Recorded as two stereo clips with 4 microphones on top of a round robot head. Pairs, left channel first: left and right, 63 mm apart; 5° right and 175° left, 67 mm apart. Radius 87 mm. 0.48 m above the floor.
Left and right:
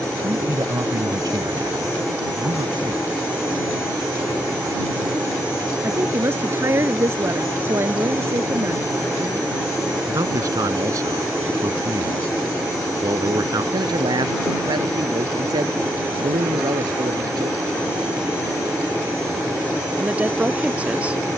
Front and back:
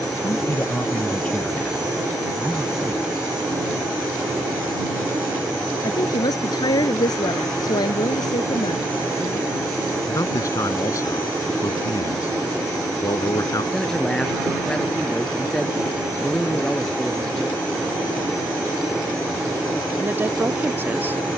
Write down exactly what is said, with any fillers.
Treat me to offer you a choice. You decide. I think you must be tired of this letter, so I'm going to say goodnight. About this time also, the cook leaves. While they were out. Senator laughed, rather feebly, and said, "The room was always full of magic." And the dead girl kisses.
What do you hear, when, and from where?
0.2 s a man speaking: 50° right; by 3.1 s 100° right
5.8 s a woman speaking: 35° right
10.1 s a man speaking: 50° right
13.7 s a man speaking: 85° right
20.0 s a woman speaking: 145° right